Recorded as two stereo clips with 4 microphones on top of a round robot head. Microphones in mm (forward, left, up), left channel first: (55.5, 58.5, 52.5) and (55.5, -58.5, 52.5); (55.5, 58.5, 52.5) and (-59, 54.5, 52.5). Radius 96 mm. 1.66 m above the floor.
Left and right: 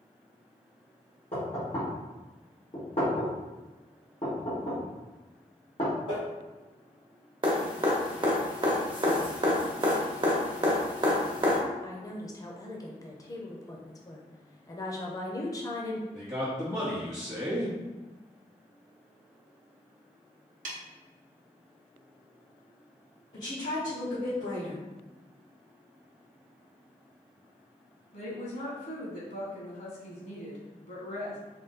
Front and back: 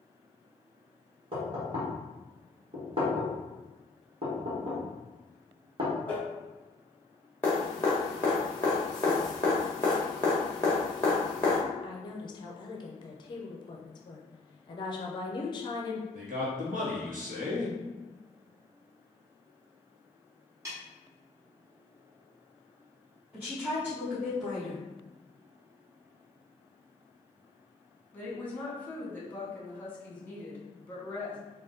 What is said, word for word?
Table appointments were, and I shall buy new china. They got the money, you say? But she tried to look a bit brighter. But it was not food that Buck and the Huskies needed, but rest.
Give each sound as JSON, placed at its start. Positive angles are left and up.
{"t": 1.3, "sound": "knocking", "azimuth_deg": 145, "distance_m": 1.4}
{"t": 6.1, "sound": "crumpling", "azimuth_deg": 75, "distance_m": 1.5}
{"t": 7.4, "sound": "dripping", "azimuth_deg": -70, "distance_m": 0.9}
{"t": 11.8, "sound": "a woman speaking", "azimuth_deg": 40, "distance_m": 0.6}
{"t": 16.1, "sound": "a man speaking", "azimuth_deg": -160, "distance_m": 1.0}
{"t": 20.6, "sound": "a snare drum", "azimuth_deg": -105, "distance_m": 0.6}
{"t": 23.3, "sound": "a woman speaking", "azimuth_deg": 110, "distance_m": 1.3}
{"t": 28.1, "sound": "a woman speaking", "azimuth_deg": 80, "distance_m": 1.8}